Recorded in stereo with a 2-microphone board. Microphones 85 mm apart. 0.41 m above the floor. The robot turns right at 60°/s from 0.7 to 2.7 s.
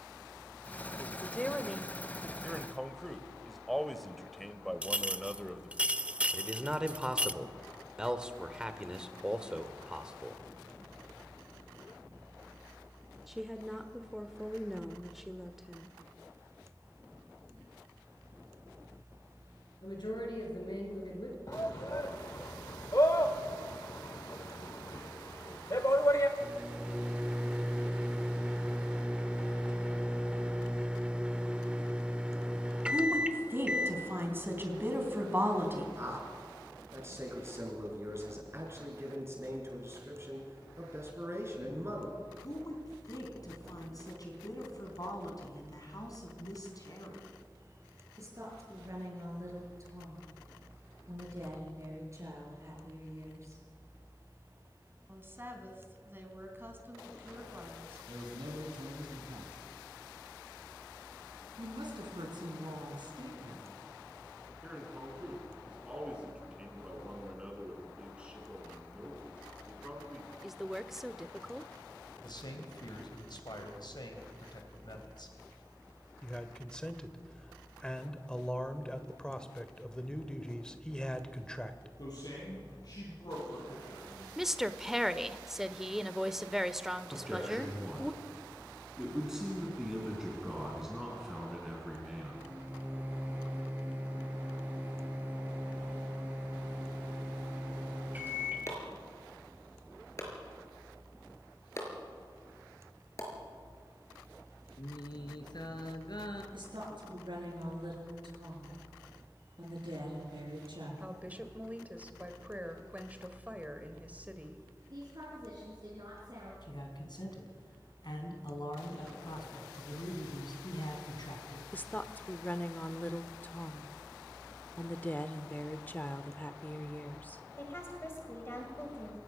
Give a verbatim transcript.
Mister Jeremy. Your Kong crew is always entertained by one or another of them. It is not impossible. Else were happiness also possible. She had not before fully known that she loved him. The majority of the men, women, with Oh! Hey, boy, what are you? Who would think to find such a bit of frivolity? Ah, that sacred symbol of yours has actually given its name to a description of desperation and muddle. Who would think to find such a bit of frivolity in the house of Miss Terry? His thoughts were running on little Tom, on the dead and buried child of happier years. On Sabbath, they were accustomed to pure fire. There was never a change in time. You must have heard some wrong statement. Here in Kong Crew is always entertained by one or another of the big chivalry nobles. Probably... Is the work so difficult? The same fears inspired the same protective methods. He had consented, and alarmed at the prospect of the new duties he had contracted. Mister Perry, said he, in a voice of very strong displeasure. It would seem that the image of God is not found in every man. His thoughts were running on little Tom, on the dead and buried child. How Bishop Meletus by prayer quenched a fire in his city. These propositions did not sound. She had consented, and alarmed at the prospect of the duties he had contracted. His thoughts were running on little Tom, on the dead and buried child of happier years. They passed briskly down Fulton,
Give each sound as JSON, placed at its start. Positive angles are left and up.
{"t": 1.0, "sound": "a woman speaking", "azimuth_deg": 140, "distance_m": 1.2}
{"t": 2.4, "sound": "a man speaking", "side_deg": -10, "distance_m": 1.3}
{"t": 4.8, "sound": "a clink", "side_deg": -15, "distance_m": 0.5}
{"t": 6.3, "sound": "a man speaking", "side_deg": -10, "distance_m": 1.4}
{"t": 13.3, "sound": "a woman speaking", "side_deg": -5, "distance_m": 1.0}
{"t": 19.8, "sound": "a woman speaking", "side_deg": 60, "distance_m": 6.5}
{"t": 21.5, "sound": "a shout", "side_deg": 40, "distance_m": 1.1}
{"t": 26.4, "sound": "a microwave", "side_deg": -10, "distance_m": 0.7}
{"t": 32.9, "sound": "a woman speaking", "side_deg": -25, "distance_m": 4.0}
{"t": 36.0, "sound": "a man speaking", "side_deg": -30, "distance_m": 5.5}
{"t": 42.4, "sound": "a woman speaking", "side_deg": 45, "distance_m": 4.5}
{"t": 48.2, "sound": "a woman speaking", "side_deg": -35, "distance_m": 6.5}
{"t": 55.1, "sound": "a woman speaking", "side_deg": -25, "distance_m": 3.0}
{"t": 58.1, "sound": "a man speaking", "side_deg": -70, "distance_m": 3.5}
{"t": 61.6, "sound": "a woman speaking", "side_deg": -65, "distance_m": 5.0}
{"t": 64.6, "sound": "a man speaking", "side_deg": -15, "distance_m": 5.0}
{"t": 70.4, "sound": "a woman speaking", "side_deg": -5, "distance_m": 0.8}
{"t": 72.2, "sound": "a man speaking", "side_deg": 60, "distance_m": 2.5}
{"t": 76.2, "sound": "a man speaking", "side_deg": 10, "distance_m": 1.5}
{"t": 82.0, "sound": "a man speaking", "side_deg": 50, "distance_m": 9.0}
{"t": 84.4, "sound": "a woman speaking", "side_deg": -5, "distance_m": 0.9}
{"t": 87.1, "sound": "a man speaking", "side_deg": -5, "distance_m": 4.0}
{"t": 92.3, "sound": "a microwave", "side_deg": -20, "distance_m": 7.0}
{"t": 98.7, "sound": "chopping", "side_deg": 35, "distance_m": 4.5}
{"t": 104.8, "sound": "singing", "side_deg": 55, "distance_m": 2.0}
{"t": 106.5, "sound": "a woman speaking", "side_deg": -65, "distance_m": 8.5}
{"t": 111.0, "sound": "a woman speaking", "side_deg": -20, "distance_m": 1.9}
{"t": 114.9, "sound": "a woman speaking", "side_deg": -50, "distance_m": 4.5}
{"t": 116.6, "sound": "a man speaking", "side_deg": 55, "distance_m": 4.0}
{"t": 121.7, "sound": "a woman speaking", "side_deg": 20, "distance_m": 0.8}
{"t": 127.6, "sound": "a woman speaking", "side_deg": 30, "distance_m": 2.5}